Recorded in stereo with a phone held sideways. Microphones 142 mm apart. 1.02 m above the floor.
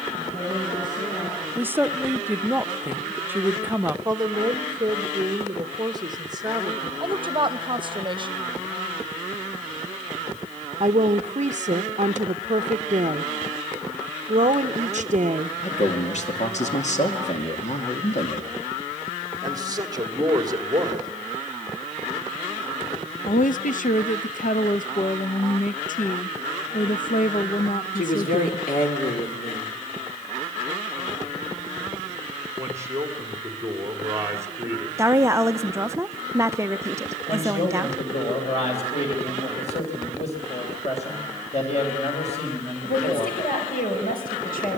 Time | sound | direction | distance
0.2 | a woman speaking | 65° left (ahead or behind) | 8.5 m
1.6 | a woman speaking | 15° right (ahead or behind) | 0.7 m
4.0 | a woman speaking | 30° right (ahead or behind) | 1.5 m
7.0 | a woman speaking | 35° right (ahead or behind) | 0.8 m
10.8 | a woman speaking | 55° right (ahead or behind) | 0.6 m
15.6 | a man speaking | 55° left (ahead or behind) | 2.5 m
19.4 | a man speaking | 25° right (ahead or behind) | 2 m
23.2 | a woman speaking | 70° left (ahead or behind) | 0.6 m
27.9 | a man speaking | 75° left (ahead or behind) | 3 m
32.6 | a man speaking | 20° right (ahead or behind) | 3 m
35.0 | a woman speaking | 20° right (ahead or behind) | 0.6 m
37.3 | a man speaking | 50° left (ahead or behind) | 3.5 m
42.8 | a woman speaking | 85° left | 5 m